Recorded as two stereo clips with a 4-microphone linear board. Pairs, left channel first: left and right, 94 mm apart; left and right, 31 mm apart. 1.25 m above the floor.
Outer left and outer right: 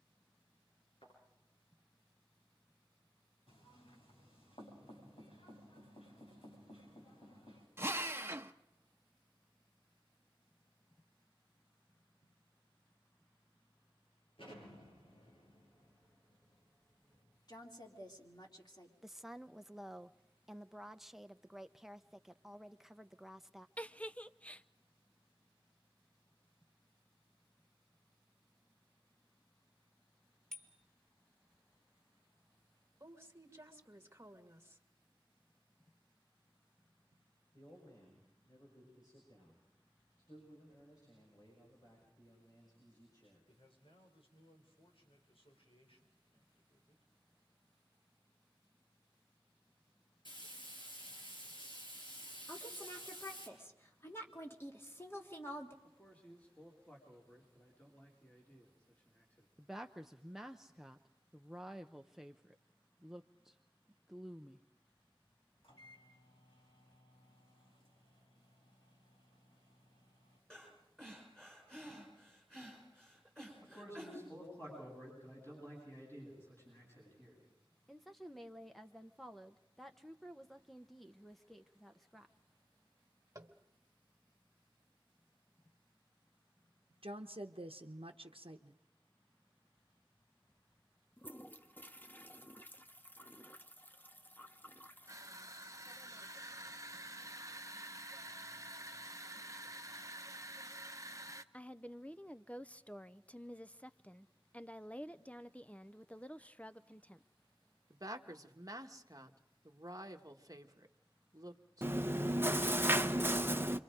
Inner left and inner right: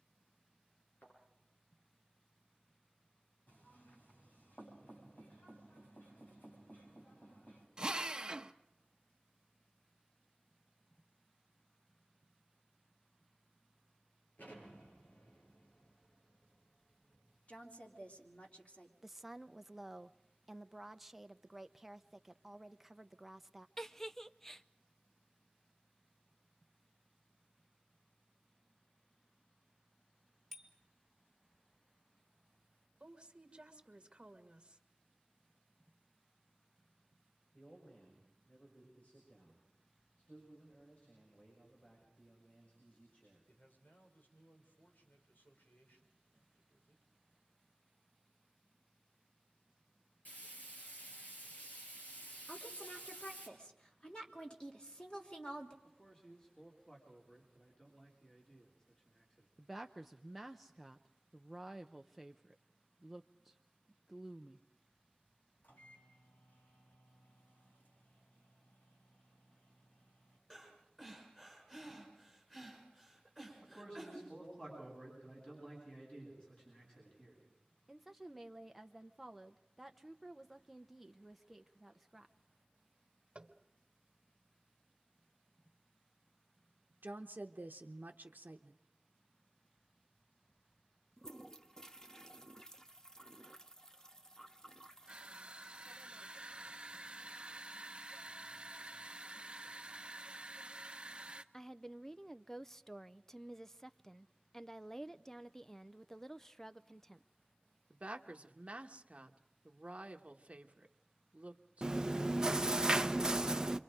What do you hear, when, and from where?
1.0 s a thud: 80° left, 9 m
3.5 s knocking: 80° left, 6 m
7.8 s a drill: 25° right (ahead or behind), 0.8 m
14.4 s an explosion: 70° left (ahead or behind), 6.5 m
17.5 s a woman speaking: 50° left (ahead or behind), 3 m
19.0 s a woman speaking: 5° right (ahead or behind), 0.7 m
23.8 s a giggle: 15° left (ahead or behind), 0.6 m
30.5 s a bicycle bell: 5° left (ahead or behind), 2.5 m
33.0 s a woman speaking: 25° right (ahead or behind), 1.9 m
37.5 s a man speaking: 45° left (ahead or behind), 6.5 m
43.5 s a man speaking: 80° left, 4 m
50.2 s frying: 55° left (ahead or behind), 4.5 m
52.5 s a woman speaking: 25° left (ahead or behind), 3 m
55.8 s a man speaking: 15° left (ahead or behind), 3 m
59.6 s a woman speaking: 5° right (ahead or behind), 0.7 m
65.6 s a microwave: 75° left (ahead or behind), 6 m
70.5 s breathing: 5° left (ahead or behind), 6 m
73.6 s a man speaking: 25° left (ahead or behind), 9.5 m
77.9 s a woman speaking: centre (ahead or behind), 0.7 m
83.3 s tapping: 35° right (ahead or behind), 1.6 m
87.0 s a woman speaking: 80° right, 0.9 m
91.2 s a toilet flushing: 20° left (ahead or behind), 0.8 m
95.1 s crushing: 35° right (ahead or behind), 0.8 m
101.5 s a woman speaking: 15° left (ahead or behind), 0.6 m
107.9 s a woman speaking: 40° right (ahead or behind), 1.3 m
111.8 s chewing: 25° right (ahead or behind), 0.7 m